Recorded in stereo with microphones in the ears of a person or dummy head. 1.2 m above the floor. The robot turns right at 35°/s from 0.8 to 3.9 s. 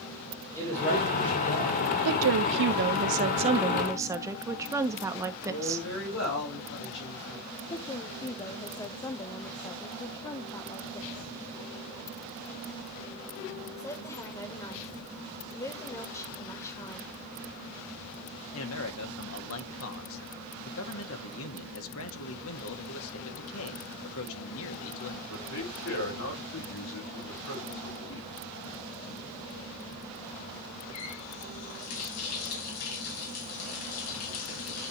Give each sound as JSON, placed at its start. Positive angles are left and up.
{"t": 0.6, "sound": "a man speaking", "azimuth_deg": 15, "distance_m": 4.0}
{"t": 2.0, "sound": "a woman speaking", "azimuth_deg": -80, "distance_m": 1.2}
{"t": 5.4, "sound": "a woman speaking", "side_deg": 85, "distance_m": 6.0}
{"t": 7.7, "sound": "a woman speaking", "side_deg": 20, "distance_m": 0.7}
{"t": 13.8, "sound": "a woman speaking", "side_deg": 20, "distance_m": 1.8}
{"t": 18.5, "sound": "a man speaking", "side_deg": 75, "distance_m": 2.0}
{"t": 25.3, "sound": "a man speaking", "side_deg": 90, "distance_m": 7.0}
{"t": 30.9, "sound": "a running tap", "side_deg": 80, "distance_m": 3.0}